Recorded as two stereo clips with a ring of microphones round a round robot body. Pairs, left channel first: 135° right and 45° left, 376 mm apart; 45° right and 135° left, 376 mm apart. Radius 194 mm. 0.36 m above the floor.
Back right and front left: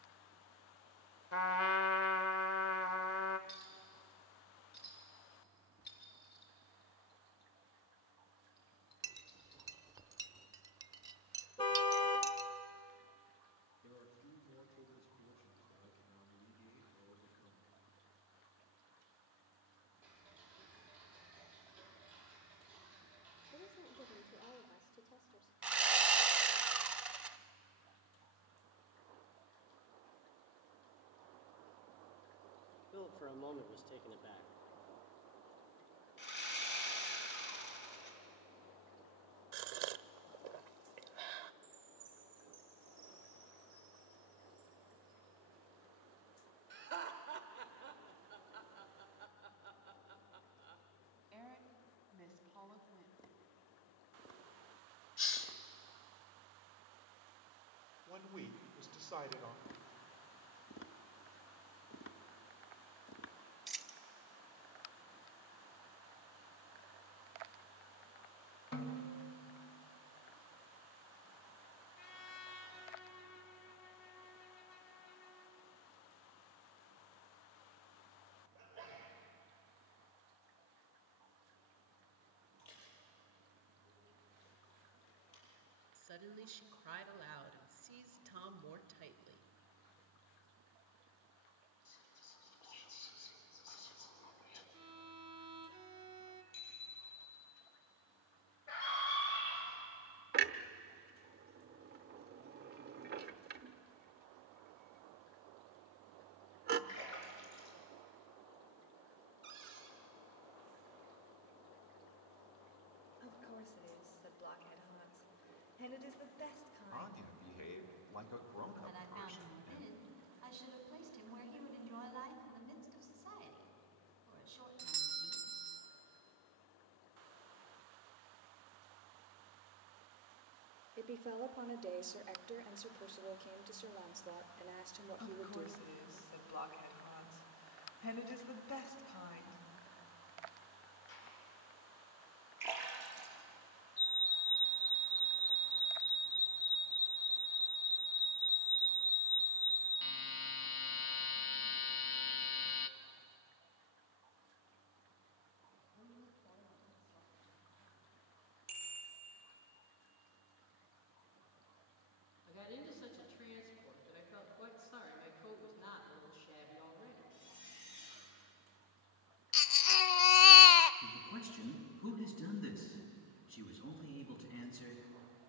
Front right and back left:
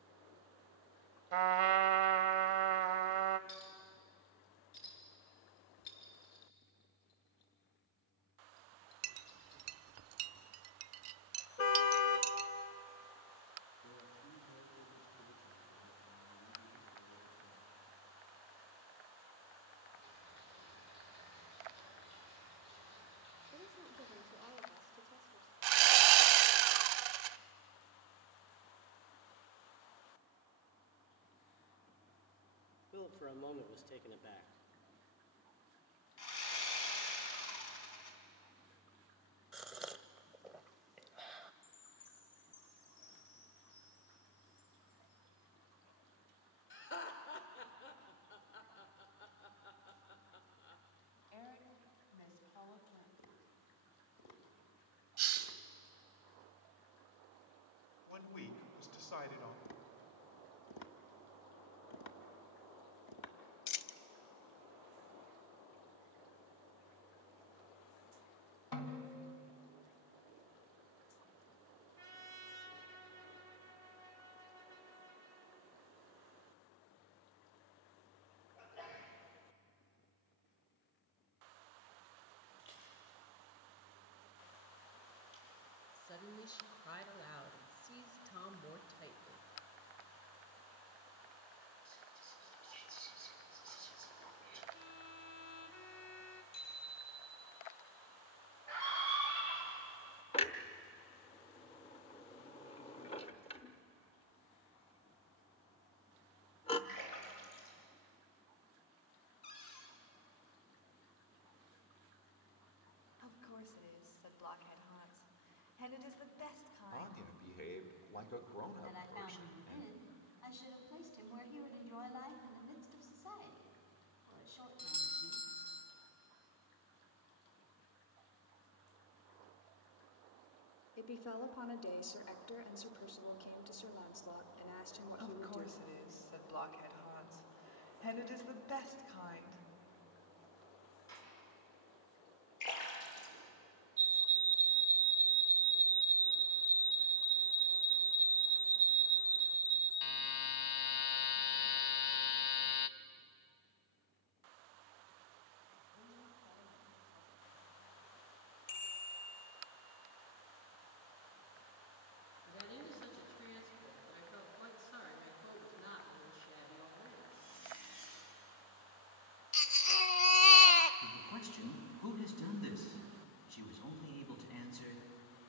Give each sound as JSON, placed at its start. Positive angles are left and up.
{"t": 1.3, "sound": "a trumpet", "azimuth_deg": 170, "distance_m": 0.8}
{"t": 3.5, "sound": "a clink", "azimuth_deg": -70, "distance_m": 3.5}
{"t": 9.0, "sound": "a clink", "azimuth_deg": 120, "distance_m": 0.5}
{"t": 11.6, "sound": "a car horn", "azimuth_deg": -55, "distance_m": 2.0}
{"t": 13.8, "sound": "a man speaking", "azimuth_deg": -100, "distance_m": 4.5}
{"t": 20.0, "sound": "ticking", "azimuth_deg": -40, "distance_m": 9.5}
{"t": 23.5, "sound": "a woman speaking", "azimuth_deg": -160, "distance_m": 1.2}
{"t": 25.6, "sound": "sawing", "azimuth_deg": 130, "distance_m": 0.6}
{"t": 32.9, "sound": "a man speaking", "azimuth_deg": -75, "distance_m": 0.9}
{"t": 36.2, "sound": "sawing", "azimuth_deg": -70, "distance_m": 3.5}
{"t": 39.5, "sound": "a gasp", "azimuth_deg": 45, "distance_m": 0.6}
{"t": 41.6, "sound": "a chime", "azimuth_deg": 0, "distance_m": 8.0}
{"t": 46.7, "sound": "laughter", "azimuth_deg": 0, "distance_m": 1.5}
{"t": 51.3, "sound": "a woman speaking", "azimuth_deg": -45, "distance_m": 3.0}
{"t": 53.2, "sound": "tapping", "azimuth_deg": -55, "distance_m": 2.5}
{"t": 55.2, "sound": "a hiss", "azimuth_deg": 175, "distance_m": 1.1}
{"t": 58.1, "sound": "a man speaking", "azimuth_deg": -30, "distance_m": 2.0}
{"t": 59.6, "sound": "tapping", "azimuth_deg": -75, "distance_m": 1.1}
{"t": 63.7, "sound": "a dropped coin", "azimuth_deg": -45, "distance_m": 0.7}
{"t": 68.7, "sound": "a snare drum", "azimuth_deg": -75, "distance_m": 2.5}
{"t": 72.0, "sound": "a trumpet", "azimuth_deg": -125, "distance_m": 3.0}
{"t": 78.5, "sound": "a sneeze", "azimuth_deg": -15, "distance_m": 9.0}
{"t": 82.6, "sound": "dishes clattering", "azimuth_deg": -105, "distance_m": 7.5}
{"t": 86.0, "sound": "a woman speaking", "azimuth_deg": 35, "distance_m": 1.7}
{"t": 91.8, "sound": "whispering", "azimuth_deg": -130, "distance_m": 3.5}
{"t": 94.7, "sound": "a violin", "azimuth_deg": -25, "distance_m": 1.3}
{"t": 96.5, "sound": "a bicycle bell", "azimuth_deg": -90, "distance_m": 8.5}
{"t": 98.7, "sound": "a scream", "azimuth_deg": -125, "distance_m": 6.5}
{"t": 100.3, "sound": "a clunk", "azimuth_deg": 15, "distance_m": 0.9}
{"t": 106.9, "sound": "a splash", "azimuth_deg": -85, "distance_m": 5.5}
{"t": 109.4, "sound": "a cupboard door", "azimuth_deg": -15, "distance_m": 4.0}
{"t": 113.2, "sound": "a woman speaking", "azimuth_deg": -75, "distance_m": 1.9}
{"t": 116.9, "sound": "a man speaking", "azimuth_deg": -105, "distance_m": 2.0}
{"t": 118.8, "sound": "a woman speaking", "azimuth_deg": -10, "distance_m": 4.0}
{"t": 124.8, "sound": "a doorbell", "azimuth_deg": 20, "distance_m": 2.0}
{"t": 131.0, "sound": "a woman speaking", "azimuth_deg": -15, "distance_m": 1.2}
{"t": 135.2, "sound": "a woman speaking", "azimuth_deg": -95, "distance_m": 2.5}
{"t": 141.1, "sound": "a gunshot", "azimuth_deg": -125, "distance_m": 6.0}
{"t": 142.6, "sound": "a splash", "azimuth_deg": -40, "distance_m": 5.0}
{"t": 144.0, "sound": "a fire alarm", "azimuth_deg": -160, "distance_m": 3.0}
{"t": 150.0, "sound": "a buzzer", "azimuth_deg": -75, "distance_m": 0.8}
{"t": 155.9, "sound": "a woman speaking", "azimuth_deg": -65, "distance_m": 3.0}
{"t": 158.7, "sound": "a bicycle bell", "azimuth_deg": -20, "distance_m": 7.5}
{"t": 162.5, "sound": "a woman speaking", "azimuth_deg": -105, "distance_m": 5.0}
{"t": 167.3, "sound": "a zipper", "azimuth_deg": -105, "distance_m": 7.0}
{"t": 169.5, "sound": "a baby crying", "azimuth_deg": -115, "distance_m": 0.6}
{"t": 171.0, "sound": "a man speaking", "azimuth_deg": -75, "distance_m": 4.0}